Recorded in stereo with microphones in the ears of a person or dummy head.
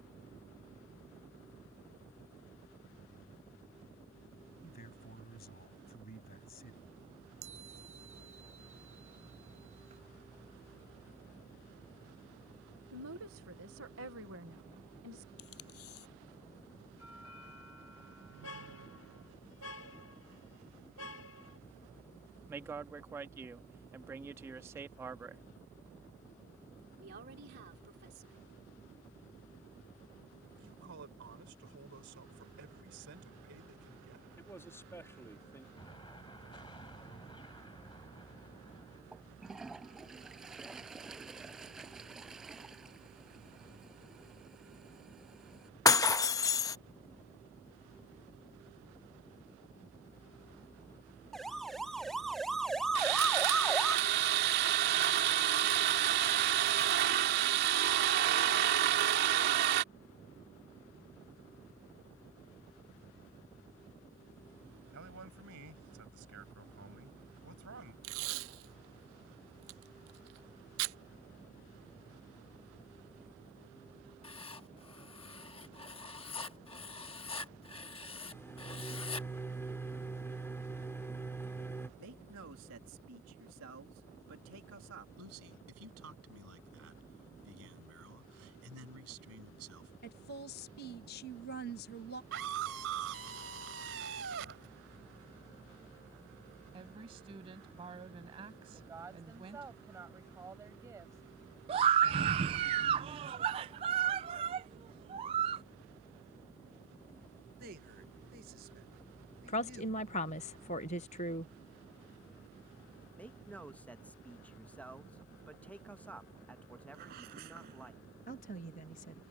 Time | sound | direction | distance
4.6 | a man speaking | 45° left (ahead or behind) | ?
7.4 | a chime | 35° right (ahead or behind) | ?
12.9 | a woman speaking | 70° right (ahead or behind) | ?
15.4 | tape being pulled | 80° left | ?
17.0 | a doorbell | 85° left | ?
18.3 | a car horn | 85° left | ?
22.5 | a man speaking | 10° right (ahead or behind) | ?
26.9 | a woman speaking | 60° right (ahead or behind) | ?
30.6 | a man speaking | 60° right (ahead or behind) | ?
34.4 | a man speaking | 15° left (ahead or behind) | ?
35.8 | an explosion | 25° left (ahead or behind) | ?
39.1 | a toilet flushing | centre (ahead or behind) | ?
45.9 | breaking glass | 20° left (ahead or behind) | ?
51.3 | a siren | 5° left (ahead or behind) | ?
53.0 | sawing | 60° right (ahead or behind) | ?
64.9 | a man speaking | 70° right (ahead or behind) | ?
68.0 | tape being pulled | 75° right (ahead or behind) | ?
74.2 | writing | 25° left (ahead or behind) | ?
78.3 | a microwave | 15° left (ahead or behind) | ?
82.0 | a man speaking | 75° right (ahead or behind) | ?
85.2 | a man speaking | 85° right | ?
90.0 | a woman speaking | 55° left (ahead or behind) | ?
92.3 | a scream | 70° right (ahead or behind) | ?
96.7 | a woman speaking | 30° right (ahead or behind) | ?
98.8 | a woman speaking | 15° right (ahead or behind) | ?
101.7 | a scream | 30° right (ahead or behind) | ?
107.6 | a man speaking | 50° right (ahead or behind) | ?
109.5 | a woman speaking | 35° left (ahead or behind) | ?
113.2 | a man speaking | 5° left (ahead or behind) | ?
116.9 | a sneeze | 45° right (ahead or behind) | ?
118.3 | a woman speaking | 45° left (ahead or behind) | ?